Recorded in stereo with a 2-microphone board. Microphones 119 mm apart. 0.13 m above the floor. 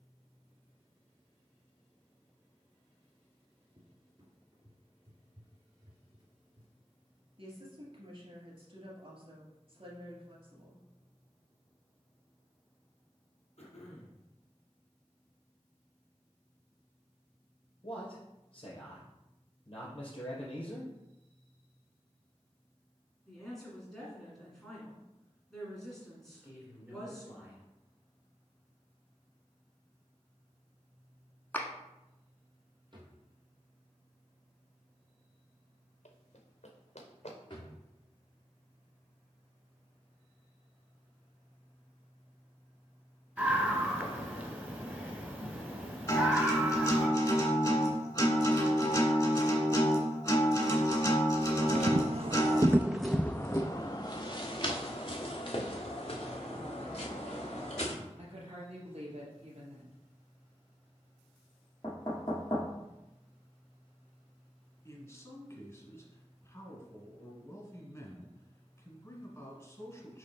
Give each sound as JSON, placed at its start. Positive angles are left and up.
{"t": 3.8, "sound": "a cupboard door", "side_deg": -40, "distance_m": 2.5}
{"t": 7.4, "sound": "a woman speaking", "side_deg": -50, "distance_m": 2.0}
{"t": 13.6, "sound": "throat clearing", "side_deg": 60, "distance_m": 3.5}
{"t": 17.8, "sound": "a man speaking", "side_deg": 50, "distance_m": 3.0}
{"t": 23.3, "sound": "a woman speaking", "side_deg": 5, "distance_m": 1.7}
{"t": 26.3, "sound": "a man speaking", "side_deg": -10, "distance_m": 2.5}
{"t": 31.5, "sound": "a clap", "side_deg": 15, "distance_m": 1.0}
{"t": 32.9, "sound": "a drawer", "side_deg": -40, "distance_m": 1.8}
{"t": 36.0, "sound": "running footsteps", "side_deg": 75, "distance_m": 1.1}
{"t": 37.5, "sound": "a drawer", "side_deg": 40, "distance_m": 2.5}
{"t": 43.4, "sound": "a scream", "side_deg": -15, "distance_m": 1.2}
{"t": 46.1, "sound": "a guitar", "side_deg": 25, "distance_m": 1.5}
{"t": 51.8, "sound": "footsteps", "side_deg": -75, "distance_m": 0.7}
{"t": 58.2, "sound": "a woman speaking", "side_deg": -60, "distance_m": 2.5}
{"t": 61.8, "sound": "knocking", "side_deg": 35, "distance_m": 1.6}
{"t": 64.8, "sound": "a man speaking", "side_deg": 20, "distance_m": 1.7}